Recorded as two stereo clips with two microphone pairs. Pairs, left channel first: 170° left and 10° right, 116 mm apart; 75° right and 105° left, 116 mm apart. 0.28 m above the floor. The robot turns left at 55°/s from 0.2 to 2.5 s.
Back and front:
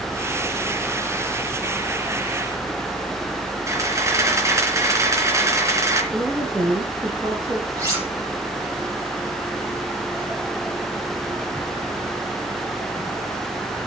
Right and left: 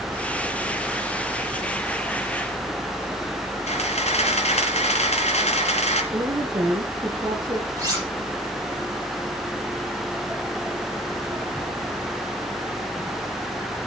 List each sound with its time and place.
3.7 s a camera shutter: 75° right, 3 m
6.1 s a woman speaking: 55° left, 4 m
7.8 s cutlery clinking: 45° left, 6.5 m